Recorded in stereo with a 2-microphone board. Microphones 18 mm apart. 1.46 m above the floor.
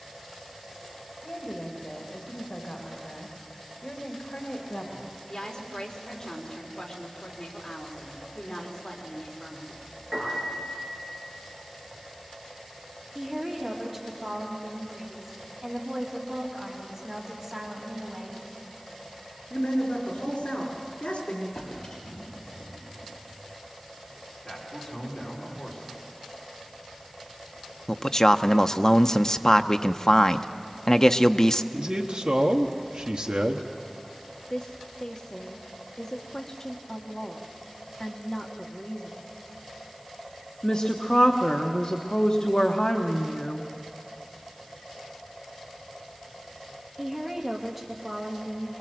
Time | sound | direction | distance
1.2 | a woman speaking | 65° left (ahead or behind) | 2 m
5.3 | a woman speaking | 35° left (ahead or behind) | 4 m
10.1 | a piano | 20° right (ahead or behind) | 7.5 m
13.2 | a woman speaking | 25° right (ahead or behind) | 4 m
19.5 | a man speaking | 75° left (ahead or behind) | 4.5 m
21.6 | a drawer | 30° left (ahead or behind) | 5.5 m
24.4 | a man speaking | 25° left (ahead or behind) | 4.5 m
27.9 | a man speaking | 25° left (ahead or behind) | 0.7 m
31.7 | a man speaking | 55° right (ahead or behind) | 1.1 m
34.5 | a woman speaking | 30° left (ahead or behind) | 1.6 m
40.6 | a woman speaking | 45° left (ahead or behind) | 1.0 m
47.0 | a woman speaking | 15° right (ahead or behind) | 2.5 m